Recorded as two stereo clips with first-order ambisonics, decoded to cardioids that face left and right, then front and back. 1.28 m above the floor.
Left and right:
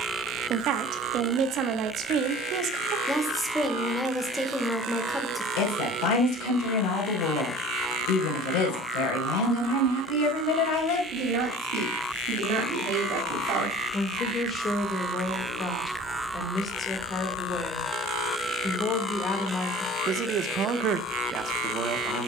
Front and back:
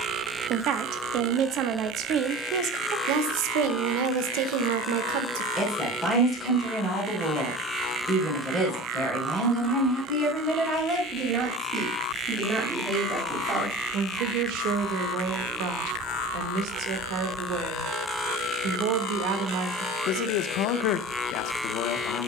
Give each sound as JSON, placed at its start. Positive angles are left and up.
{"t": 0.5, "sound": "a woman speaking", "azimuth_deg": -135, "distance_m": 1.3}
{"t": 3.1, "sound": "a woman speaking", "azimuth_deg": 180, "distance_m": 1.5}
{"t": 5.6, "sound": "a woman speaking", "azimuth_deg": 100, "distance_m": 4.5}
{"t": 11.1, "sound": "a woman speaking", "azimuth_deg": -120, "distance_m": 3.0}
{"t": 13.9, "sound": "a woman speaking", "azimuth_deg": 160, "distance_m": 1.9}
{"t": 20.1, "sound": "a man speaking", "azimuth_deg": -35, "distance_m": 1.0}